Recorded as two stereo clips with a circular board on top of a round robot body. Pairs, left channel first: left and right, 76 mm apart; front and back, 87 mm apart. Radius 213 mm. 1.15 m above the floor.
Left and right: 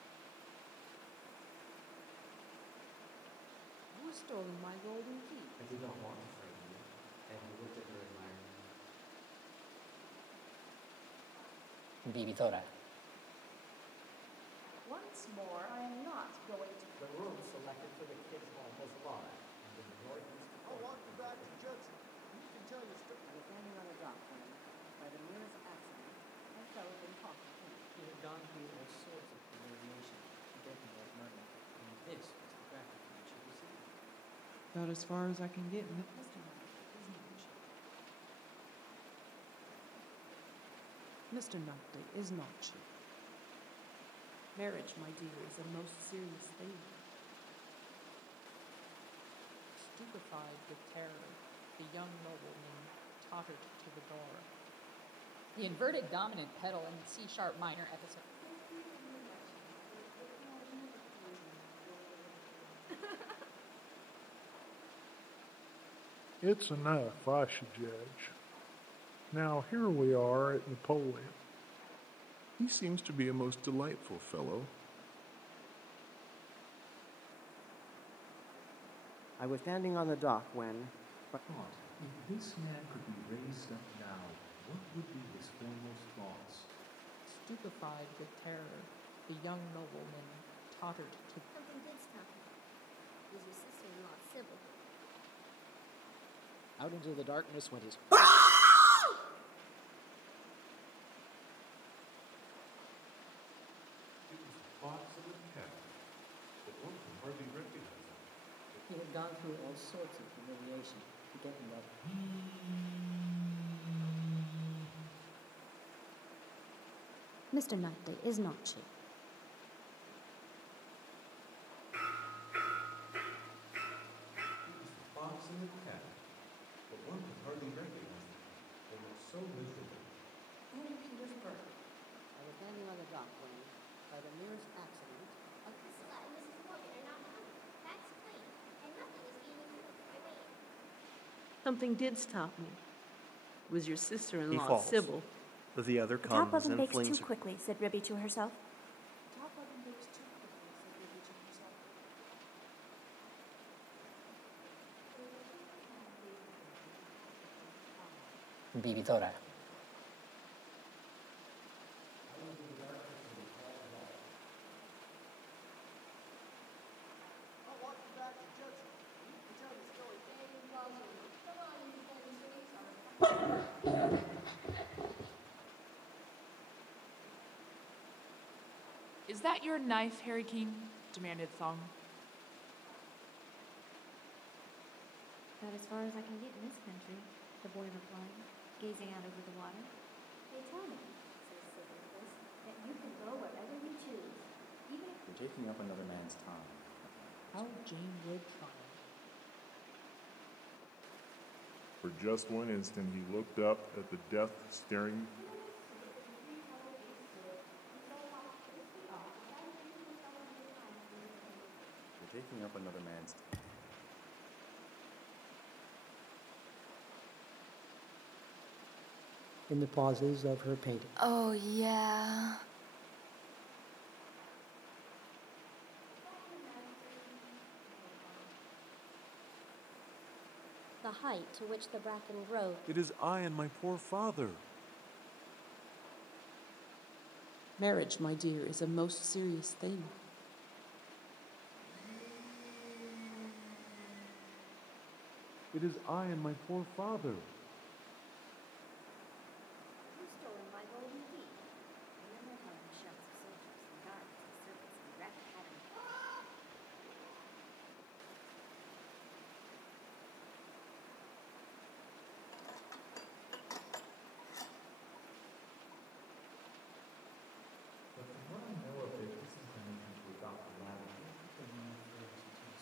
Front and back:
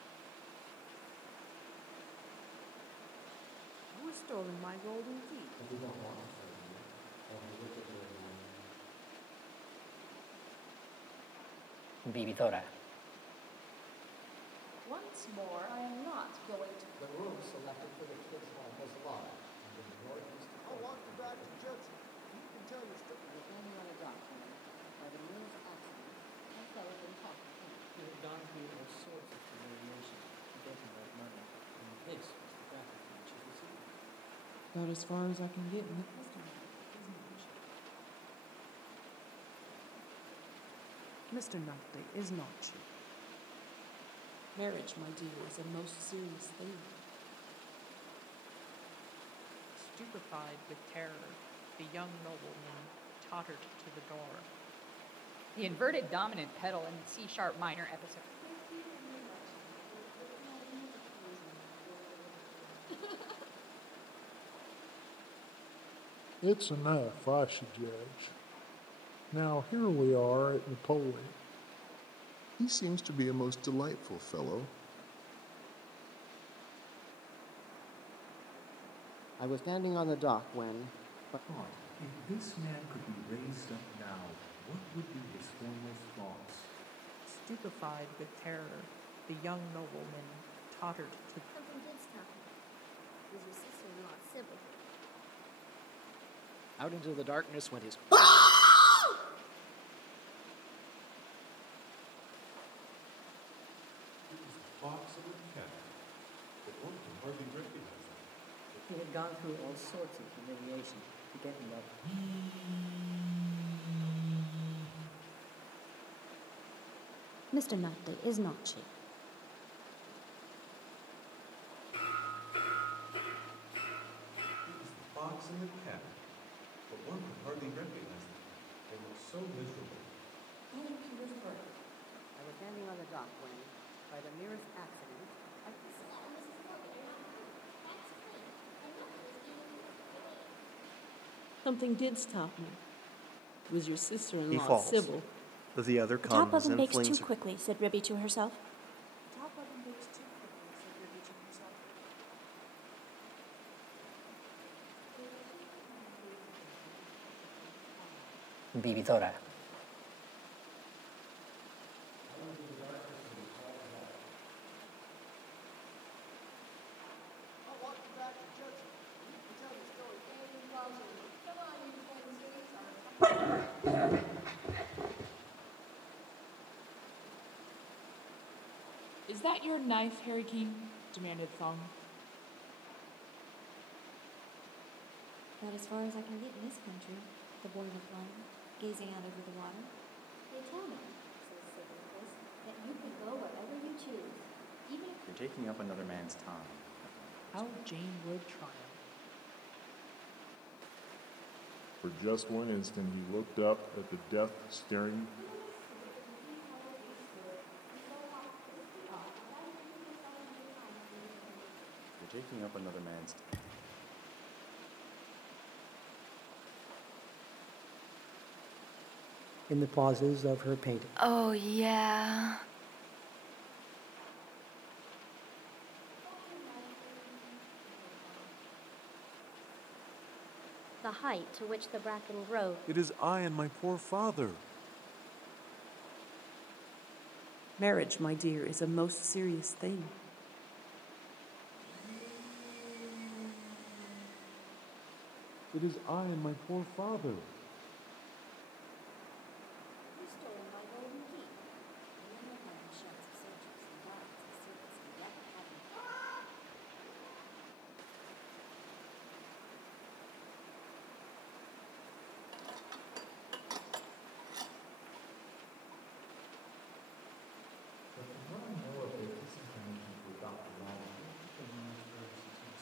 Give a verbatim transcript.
Who has stolen my golden key? I do not want to hurt you, and I looked at her admiringly. Vividora. Once more, I am not going to... The room selected for the kids' home was live. In the northeast I want you back to Jetson. You can tell your story. The family on a dock home. By the nearest accident, I fell up and talked to him. He had gone through all sorts of humiliation to get him that money, and this was the graphic which he received. About as far as I can get in it. Mister Knightley is not cheap. Marriage, my dear, is a most serious thing. Stupefied with terror, the young nobleman tottered to the door. The inverted dominant pedal in the C-sharp minor episode. It's enough, I should judge. Now, here we are at Napoleon. He seems to be a most delightful fellow. I was standing on the dock when... But thought, if this man could be raised up now, what would be his foremost thoughts? Stupefied with terror, the young nobleman tottered to... Something did stop him. Was your sister-in-law, Sybil? Out into the darkness went his... Box of a cat, but one can hardly recognize him. He had gone through all sorts of humiliation to get him up. Mister Knightley is not cheap. It was the fox and the cat, but one could hardly recognize them. They looked so miserable. Only Peter's bird. I was standing on the dock when... By the merest accident, I Missus Scott and Missus Morgan are not home. That's clean, and nothing is even used. Something did stop me. It was your sister-in-law, Sybil. The other comes and flings... The top oven bakes too quickly, said Ribby to herself. The top oven bakes too quickly, said Ribby to herself. Vividora. Is that your knife, Harry King? Demanded Thong. About as far as I can get in this country, the boy replied, gazing out over the water. They tell me, says Sybilus, that you can go wherever you choose, even if you're taking up another man's time. How Jane would triumph. For just one instant, he looked up at the death staring. You're taking up another man's time. In the pauses of her painting. Oh, yeah. The height to which the bracken grows. It is I and my poor father. Marriage, my dear, is a most serious thing. It is I and my poor father. You stole my golden key. The young man shouts of soldiers and guards and servants and deck heaven. But from what I know of it, this is the man who adopted the law.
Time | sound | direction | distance
3.9 | a woman speaking | 110° right | 1.1 m
5.6 | a man speaking | 5° right | 5 m
12.1 | a man speaking | 75° right | 0.6 m
14.8 | a woman speaking | 140° right | 3.5 m
17.0 | a man speaking | 30° left | 6.5 m
20.6 | a man speaking | 45° right | 1.9 m
23.2 | a man speaking | 30° right | 2 m
28.0 | a man speaking | 175° right | 3 m
34.7 | a woman speaking | 15° left | 0.9 m
36.1 | a woman speaking | 5° right | 6.5 m
41.3 | a woman speaking | 55° right | 1.0 m
44.5 | a woman speaking | 155° right | 2.0 m
49.8 | a woman speaking | 100° right | 1.4 m
55.6 | a woman speaking | 105° right | 1.2 m
58.3 | a woman speaking | 130° left | 4.5 m
60.2 | a woman speaking | 40° left | 4.5 m
62.9 | laughter | 25° right | 1.2 m
66.4 | a man speaking | 20° left | 0.6 m
72.6 | a man speaking | 30° right | 0.8 m
79.4 | a man speaking | 30° left | 0.6 m
81.5 | a man speaking | 55° left | 2.5 m
87.3 | a woman speaking | 120° left | 0.9 m
91.5 | a woman speaking | 50° left | 2 m
96.8 | a man speaking | 85° left | 0.6 m
98.1 | a scream | 30° right | 2.5 m
104.3 | a man speaking | 160° right | 4.5 m
108.9 | a man speaking | 120° right | 2 m
112.0 | a phone buzzing | 165° left | 4.5 m
117.5 | a woman speaking | 50° left | 0.7 m
121.9 | hammering | 15° right | 5.5 m
124.7 | a man speaking | 130° left | 7 m
130.7 | a woman speaking | straight behind | 7 m
132.4 | a man speaking | 70° right | 1.9 m
135.8 | a woman speaking | straight ahead | 5.5 m
141.7 | a woman speaking | 15° left | 0.7 m
144.5 | a man speaking | 135° right | 0.8 m
146.2 | a woman speaking | 155° left | 0.6 m
149.2 | a woman speaking | 125° right | 3 m
155.1 | a woman speaking | 20° left | 5.5 m
158.7 | a man speaking | 125° right | 0.5 m
162.3 | a man speaking | 155° left | 8 m
167.6 | a man speaking | 45° left | 4.5 m
170.3 | a woman speaking | 130° right | 6 m
173.2 | a dog barking | 125° left | 0.8 m
179.3 | a woman speaking | straight ahead | 1.0 m
185.6 | a woman speaking | 165° left | 2 m
190.5 | a woman speaking | 150° right | 4.5 m
195.3 | a man speaking | 100° left | 1.6 m
197.5 | a woman speaking | 85° left | 1.9 m
202.0 | a man speaking | 35° left | 0.9 m
205.4 | a woman speaking | 165° right | 7 m
212.2 | a man speaking | 145° left | 1.2 m
213.5 | a thud | 35° left | 0.6 m
219.7 | a man speaking | 125° right | 0.7 m
221.2 | a woman speaking | 105° right | 0.6 m
226.1 | a woman speaking | 160° left | 8.5 m
231.0 | a woman speaking | 100° right | 0.9 m
232.9 | a man speaking | 130° right | 0.6 m
237.8 | a woman speaking | 65° left | 0.9 m
241.8 | a blender | 170° left | 5.5 m
245.7 | a man speaking | 20° left | 0.7 m
250.1 | a woman speaking | 20° right | 3.5 m
255.9 | a cat meowing | 55° right | 1.9 m
262.5 | dishes clattering | 135° left | 1.6 m
268.2 | a man speaking | 45° left | 5 m
271.1 | a man speaking | 55° left | 5.5 m